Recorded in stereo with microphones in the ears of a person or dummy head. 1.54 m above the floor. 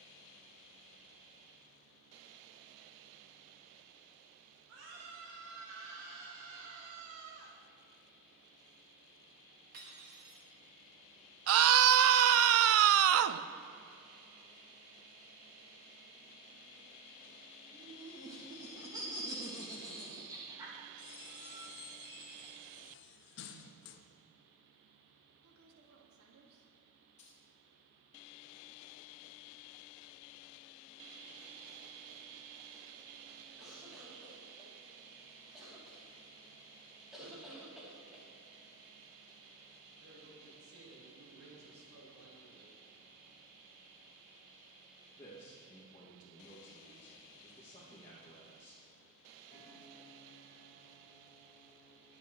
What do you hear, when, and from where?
4.7 s a scream: 80° right, 4.5 m; by 7.6 s 75° right (ahead or behind), 2.5 m
9.7 s cutlery clinking: 50° right (ahead or behind), 1.7 m
11.5 s a scream: 80° right, 0.6 m
17.7 s laughter: 20° right (ahead or behind), 2.5 m
21.0 s a squeak: 60° left (ahead or behind), 0.8 m
25.4 s a woman speaking: 75° right (ahead or behind), 2 m
27.2 s a dropped coin: 30° left (ahead or behind), 1.9 m
33.6 s a cough: 5° right (ahead or behind), 3.5 m
40.0 s a man speaking: 80° right, 4.5 m
45.1 s a man speaking: 15° left (ahead or behind), 2.5 m
49.5 s a piano: 35° left (ahead or behind), 4.5 m